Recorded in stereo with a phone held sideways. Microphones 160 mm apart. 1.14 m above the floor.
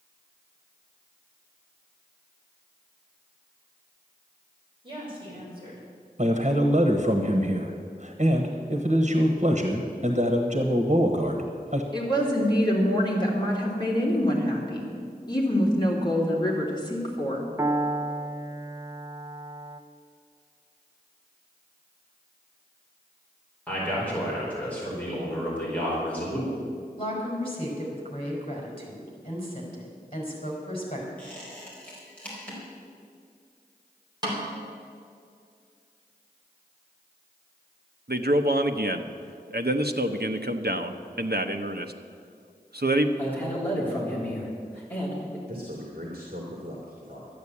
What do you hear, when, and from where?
4.8 s a woman speaking: 30° right (ahead or behind), 6 m
6.2 s a man speaking: 50° right (ahead or behind), 1.2 m
11.9 s a woman speaking: 30° left (ahead or behind), 3.5 m
17.6 s a piano: 20° right (ahead or behind), 0.7 m
23.7 s a man speaking: 10° left (ahead or behind), 5 m
27.0 s a woman speaking: 40° left (ahead or behind), 5 m
31.2 s a squeak: 10° left (ahead or behind), 4.5 m
34.2 s a snare drum: 25° right (ahead or behind), 3 m
38.1 s a man speaking: 85° right, 0.9 m
43.2 s a man speaking: 10° left (ahead or behind), 3.5 m
45.5 s a man speaking: 65° right (ahead or behind), 2.5 m